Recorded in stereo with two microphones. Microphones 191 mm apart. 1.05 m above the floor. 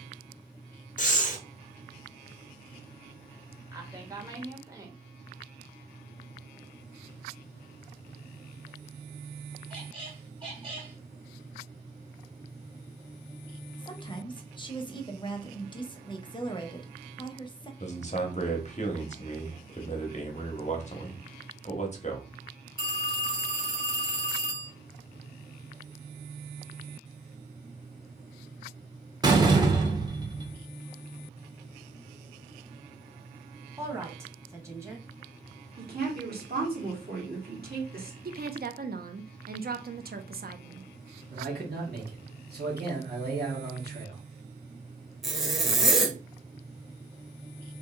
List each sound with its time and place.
1.0 s breathing: 45° left (ahead or behind), 0.8 m
3.7 s a woman speaking: 20° right (ahead or behind), 1.2 m
9.7 s a squeak: 30° right (ahead or behind), 1.8 m
13.8 s a woman speaking: 25° left (ahead or behind), 0.7 m
17.8 s a man speaking: 40° left (ahead or behind), 0.9 m
22.8 s a phone ringing: 60° right (ahead or behind), 1.4 m
29.2 s a door slam: 20° right (ahead or behind), 0.8 m
33.8 s a woman speaking: 15° right (ahead or behind), 1.1 m
35.8 s a woman speaking: 60° right (ahead or behind), 1.7 m
38.2 s a woman speaking: 55° right (ahead or behind), 0.5 m
41.3 s a man speaking: 60° right (ahead or behind), 1.8 m
45.2 s a zipper: centre (ahead or behind), 0.7 m